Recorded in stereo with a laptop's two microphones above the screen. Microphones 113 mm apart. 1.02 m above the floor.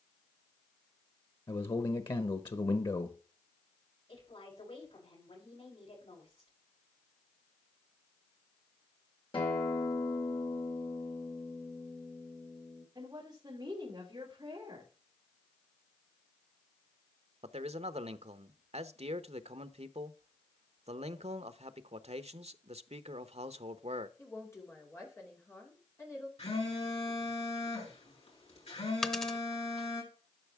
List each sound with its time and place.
1.5 s a man speaking: 50° left (ahead or behind), 1.2 m
4.1 s a woman speaking: 70° left (ahead or behind), 8 m
9.3 s a guitar: 55° left (ahead or behind), 2.5 m
12.9 s a woman speaking: 35° right (ahead or behind), 2.5 m
17.4 s a man speaking: 75° right (ahead or behind), 0.8 m
24.2 s a woman speaking: 25° left (ahead or behind), 2.5 m
26.4 s a phone buzzing: 75° left (ahead or behind), 8 m
29.0 s a dropped coin: 5° left (ahead or behind), 0.8 m